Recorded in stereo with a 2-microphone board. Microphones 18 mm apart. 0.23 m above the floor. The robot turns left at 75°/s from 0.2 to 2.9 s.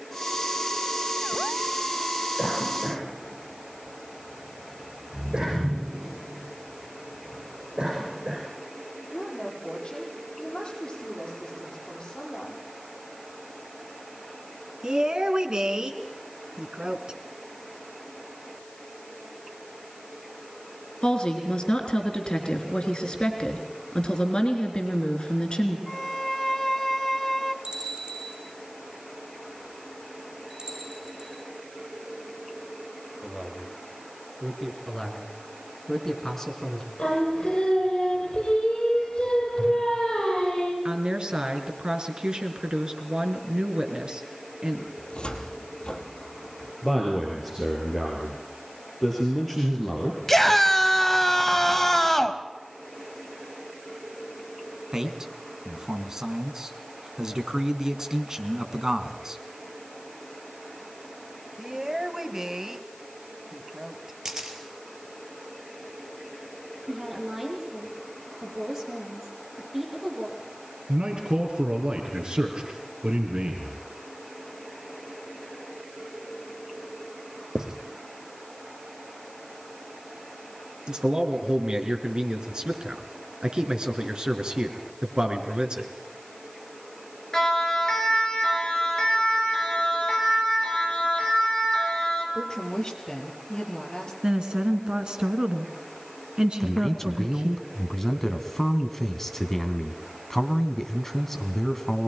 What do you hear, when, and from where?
2.4 s a cough: 80° right, 8.5 m; by 8.5 s 55° right (ahead or behind), 8.5 m
9.1 s a woman speaking: 55° left (ahead or behind), 9 m
14.8 s a woman speaking: 55° right (ahead or behind), 2.5 m
21.0 s a woman speaking: 65° left (ahead or behind), 3.5 m
25.9 s a violin: 25° left (ahead or behind), 1.1 m
27.6 s a bell: 60° right (ahead or behind), 7 m
33.2 s a man speaking: 10° right (ahead or behind), 4.5 m
34.9 s a man speaking: 20° left (ahead or behind), 3.5 m
37.0 s singing: 60° left (ahead or behind), 7.5 m
40.9 s a woman speaking: 65° right (ahead or behind), 3.5 m
45.0 s a cupboard door: 80° left, 3 m
46.8 s a man speaking: centre (ahead or behind), 4 m
50.3 s a scream: 15° left (ahead or behind), 1.3 m
54.9 s a man speaking: 35° right (ahead or behind), 2 m
61.6 s a woman speaking: 25° right (ahead or behind), 1.7 m
64.2 s a camera shutter: 30° right (ahead or behind), 5.5 m
66.9 s a woman speaking: 20° right (ahead or behind), 7 m
70.9 s a man speaking: 60° right (ahead or behind), 3.5 m
77.5 s writing: 40° right (ahead or behind), 1.8 m
80.9 s a man speaking: 60° right (ahead or behind), 3 m
87.3 s a siren: 30° left (ahead or behind), 5.5 m; by 92.2 s 60° left (ahead or behind), 9 m
92.3 s a woman speaking: 35° left (ahead or behind), 5 m
94.2 s a woman speaking: 60° right (ahead or behind), 3 m
96.6 s a man speaking: 20° left (ahead or behind), 1.8 m